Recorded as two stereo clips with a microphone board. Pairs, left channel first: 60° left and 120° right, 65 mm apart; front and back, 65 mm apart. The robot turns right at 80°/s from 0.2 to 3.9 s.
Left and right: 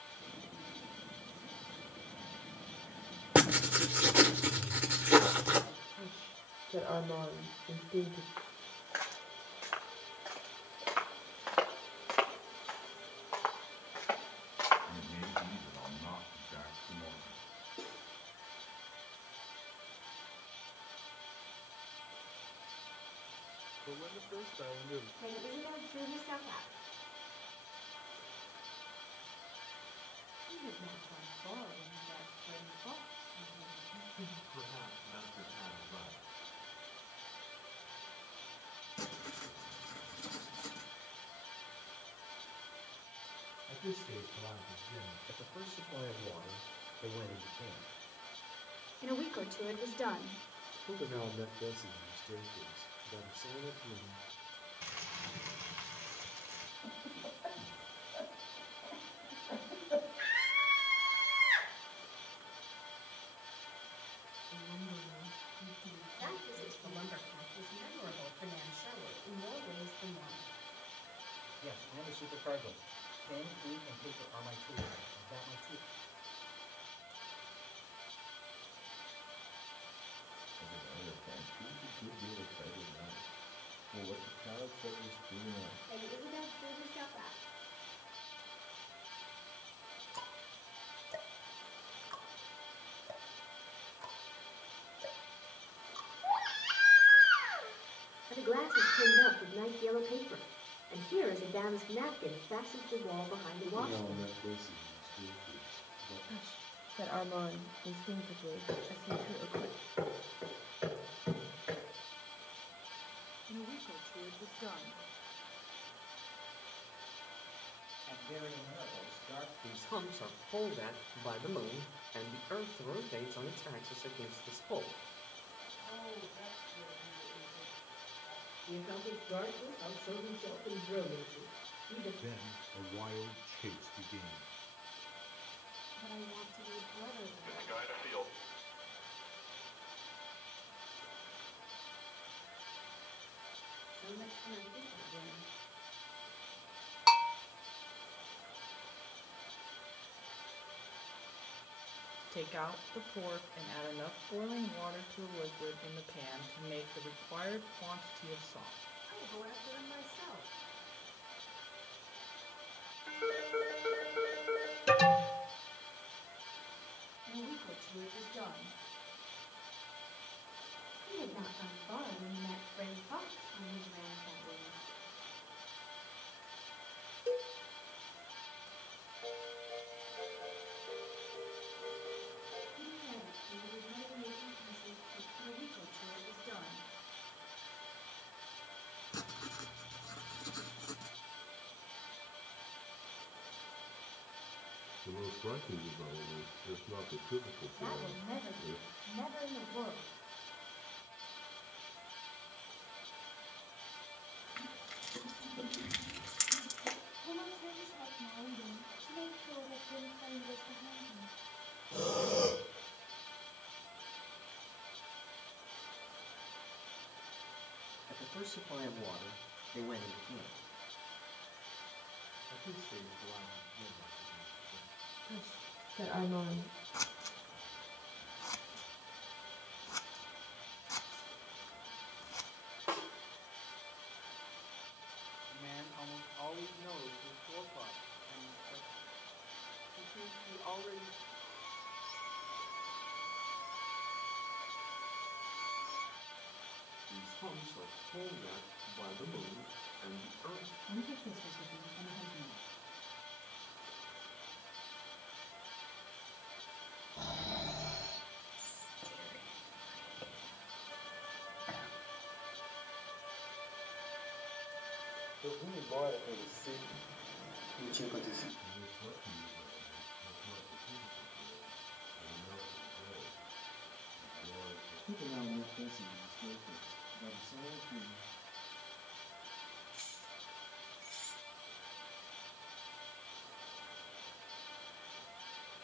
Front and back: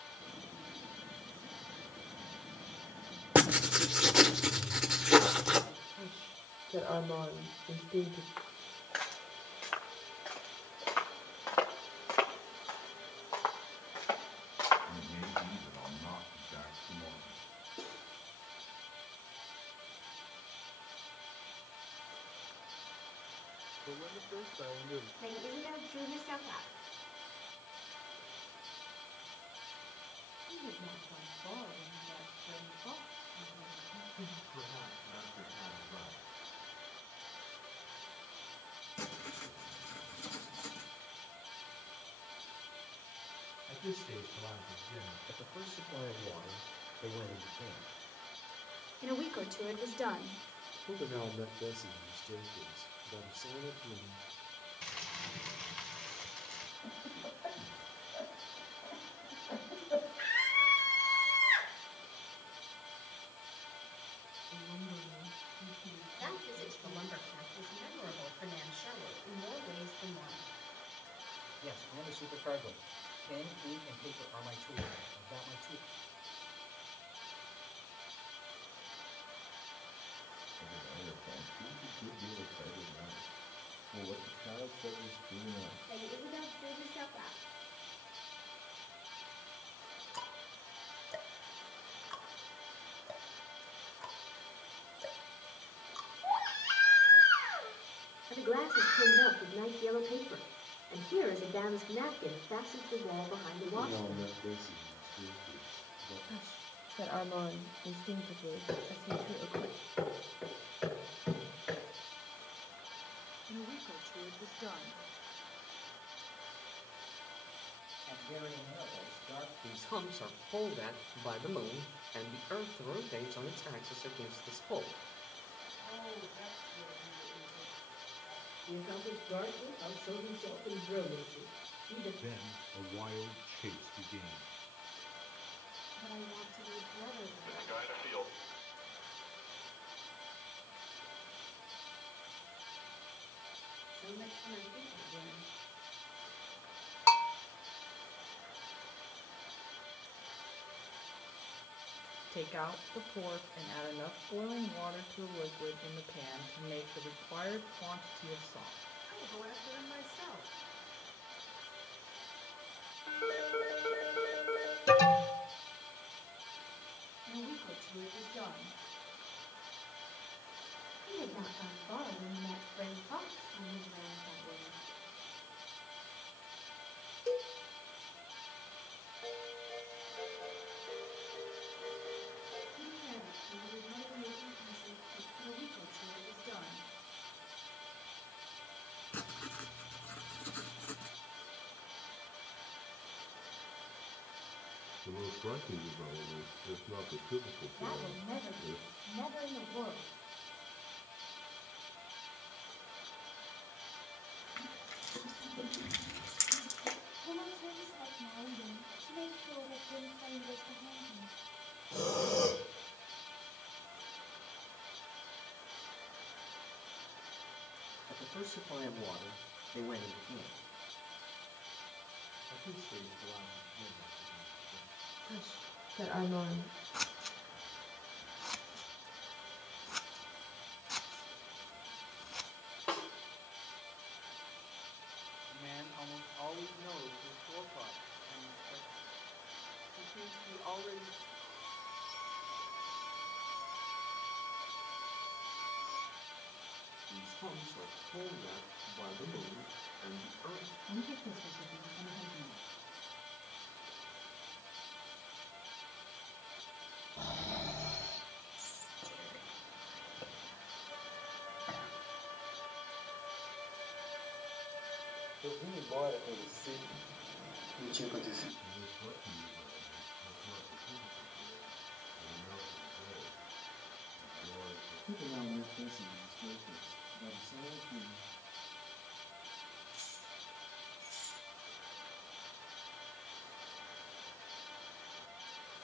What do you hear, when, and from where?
3.4 s writing: 155° right, 1.0 m; by 5.7 s 110° right, 1.0 m
6.0 s a woman speaking: 105° right, 1.3 m
8.4 s footsteps: 80° right, 4.5 m; by 15.9 s 35° left, 4 m
14.9 s a man speaking: 15° left, 3.5 m
17.8 s cutlery clinking: 35° right, 5 m
23.9 s a man speaking: 175° right, 0.8 m
25.2 s a woman speaking: 80° right, 3.5 m
30.5 s a woman speaking: 35° right, 3.5 m
33.9 s a man speaking: 5° right, 4.5 m
39.0 s writing: 40° left, 1.8 m
43.7 s a man speaking: 80° right, 2.5 m
45.3 s a man speaking: 65° right, 1.7 m
49.0 s a woman speaking: 115° left, 1.3 m
50.9 s a man speaking: 75° right, 1.2 m
54.8 s crumpling: 75° right, 3 m
56.8 s laughter: 15° right, 2.5 m
60.2 s a scream: 55° right, 8.5 m
64.5 s a woman speaking: 15° left, 6 m
66.2 s a woman speaking: 75° right, 2.5 m
71.6 s a man speaking: 90° right, 1.6 m
74.8 s a gunshot: 110° right, 1.1 m
80.6 s a man speaking: 55° right, 1.6 m
85.9 s a woman speaking: 55° right, 6 m
90.1 s ticking: 95° right, 1.4 m
96.2 s a baby crying: 25° right, 3.5 m
98.3 s a woman speaking: 20° left, 4.5 m
103.6 s a man speaking: 40° right, 5 m
106.3 s a woman speaking: 15° right, 1.3 m
108.7 s hammering: 80° right, 6 m
113.5 s a woman speaking: 80° left, 0.8 m
118.1 s a man speaking: 20° right, 6 m
119.6 s a man speaking: 70° left, 1.3 m
125.8 s a woman speaking: 55° left, 2.5 m
128.7 s a man speaking: 25° left, 4 m
132.2 s a man speaking: 140° right, 1.1 m
136.0 s a woman speaking: 10° right, 3 m
137.4 s a man speaking: 15° left, 3.5 m
143.9 s a woman speaking: 60° right, 6.5 m
147.1 s a bell: 40° right, 0.7 m
152.3 s a woman speaking: 30° right, 1.1 m
159.1 s a woman speaking: 90° right, 2.5 m
163.1 s a phone ringing: 40° right, 5 m
164.9 s an alarm: 20° right, 3 m
167.3 s a woman speaking: 50° right, 3.5 m
171.1 s a woman speaking: 45° right, 4.5 m
177.3 s a cowbell: 75° right, 1.8 m
179.2 s a ringtone: 80° right, 6.5 m
182.8 s a woman speaking: 80° right, 4 m
185.4 s a woman speaking: 10° right, 4.5 m
189.1 s writing: 60° left, 0.8 m
195.1 s a man speaking: 170° right, 1.2 m
197.8 s a woman speaking: 10° right, 2.0 m
204.6 s crushing: 20° right, 1.5 m
207.2 s a woman speaking: 10° left, 4 m
211.9 s breathing: 10° right, 4 m
218.1 s a man speaking: 30° right, 3 m
222.5 s a man speaking: 10° left, 2 m
225.3 s a woman speaking: 95° right, 2.5 m
226.9 s scissors: 90° left, 0.5 m
232.9 s a snare drum: 70° right, 5 m
235.5 s a man speaking: 75° left, 1.6 m
241.4 s a violin: straight ahead, 6 m
247.1 s a man speaking: 10° left, 4 m
250.9 s a woman speaking: 30° left, 2.5 m
257.2 s snoring: 40° left, 2.5 m
258.6 s whispering: 5° right, 2 m
260.9 s a flute: 50° right, 5.5 m
265.4 s a man speaking: 115° left, 1.3 m
268.6 s a man speaking: 70° right, 5.5 m
275.1 s a man speaking: 10° right, 7.5 m
279.9 s keys jangling: 15° right, 4 m